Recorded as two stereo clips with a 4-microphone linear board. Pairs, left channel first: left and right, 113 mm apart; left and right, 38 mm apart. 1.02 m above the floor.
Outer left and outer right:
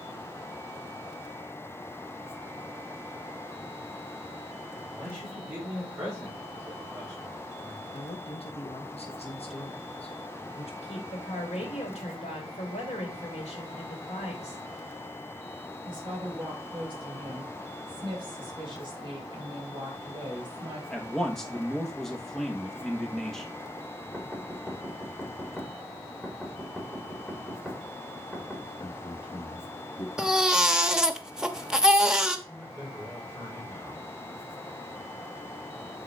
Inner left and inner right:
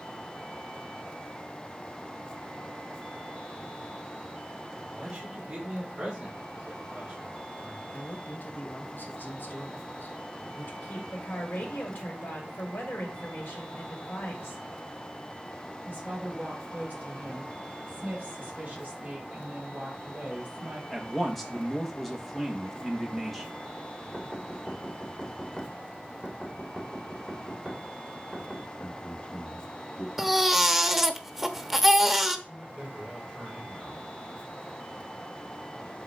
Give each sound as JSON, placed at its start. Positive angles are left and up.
{"t": 4.9, "sound": "a man speaking", "side_deg": -10, "distance_m": 4.0}
{"t": 7.9, "sound": "a man speaking", "side_deg": 65, "distance_m": 1.2}
{"t": 10.8, "sound": "a woman speaking", "side_deg": 80, "distance_m": 4.0}
{"t": 15.9, "sound": "a woman speaking", "side_deg": -45, "distance_m": 6.5}
{"t": 20.9, "sound": "a man speaking", "side_deg": 5, "distance_m": 1.6}
{"t": 24.1, "sound": "knocking", "side_deg": -5, "distance_m": 3.0}
{"t": 28.8, "sound": "a man speaking", "side_deg": 40, "distance_m": 1.1}
{"t": 30.2, "sound": "a baby crying", "side_deg": -5, "distance_m": 0.8}
{"t": 32.5, "sound": "a man speaking", "side_deg": 15, "distance_m": 3.5}